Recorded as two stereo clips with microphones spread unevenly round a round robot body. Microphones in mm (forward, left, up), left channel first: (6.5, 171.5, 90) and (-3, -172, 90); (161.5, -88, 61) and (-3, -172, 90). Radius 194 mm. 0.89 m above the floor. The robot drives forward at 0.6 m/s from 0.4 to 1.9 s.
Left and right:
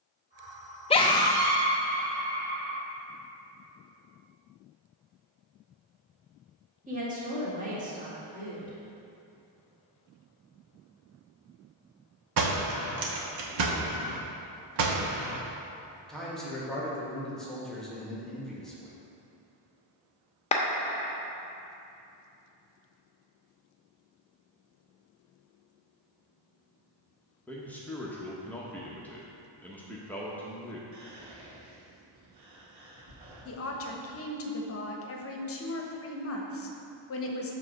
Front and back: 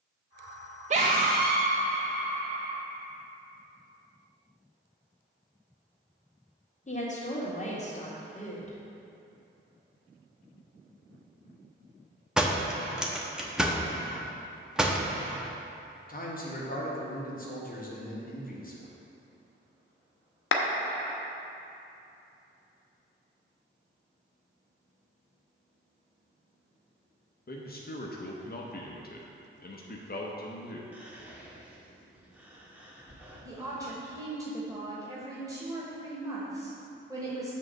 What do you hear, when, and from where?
0.9 s a scream: 155° left, 0.6 m; by 1.6 s 170° left, 0.9 m
6.9 s a woman speaking: 25° right, 2 m
12.4 s a door slam: 65° right, 1.2 m
16.1 s a man speaking: straight ahead, 1.7 m
20.5 s a clap: 15° left, 0.9 m
27.5 s a man speaking: 5° left, 0.9 m
30.9 s whispering: 70° right, 2 m
33.5 s a woman speaking: 130° left, 1.1 m